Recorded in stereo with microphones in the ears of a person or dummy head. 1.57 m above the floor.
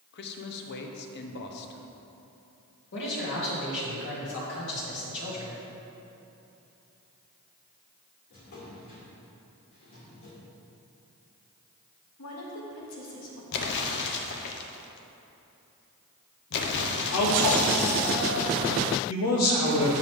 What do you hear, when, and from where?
0.1 s a man speaking: 60° left (ahead or behind), 1.0 m
2.9 s a man speaking: 65° left (ahead or behind), 3 m
8.3 s a drawer: 55° left (ahead or behind), 2 m
12.2 s a woman speaking: 75° left (ahead or behind), 1.9 m
13.5 s an explosion: 60° left (ahead or behind), 0.9 m
17.1 s a man speaking: 85° left, 2 m